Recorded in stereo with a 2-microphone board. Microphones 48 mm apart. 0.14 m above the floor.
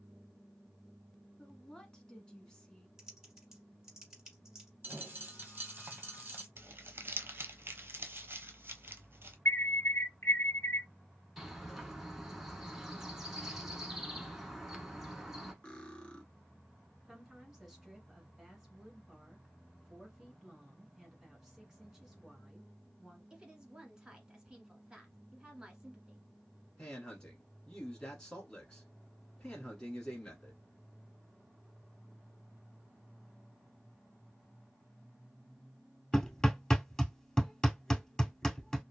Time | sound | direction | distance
1.4 | a woman speaking | 15° left (ahead or behind) | 1.1 m
3.0 | typing on a keyboard | 10° right (ahead or behind) | 1.3 m
4.8 | a dropped coin | 40° right (ahead or behind) | 0.9 m
6.6 | crumpling | 50° right (ahead or behind) | 0.7 m
9.4 | an alarm | 50° left (ahead or behind) | 1.3 m
11.4 | a bird | 5° right (ahead or behind) | 1.0 m
15.6 | cutlery clinking | 25° left (ahead or behind) | 0.7 m
17.1 | a woman speaking | 5° right (ahead or behind) | 1.7 m
23.3 | a woman speaking | 15° right (ahead or behind) | 1.2 m
26.8 | a man speaking | 20° left (ahead or behind) | 1.2 m
36.1 | hammering | 15° left (ahead or behind) | 1.6 m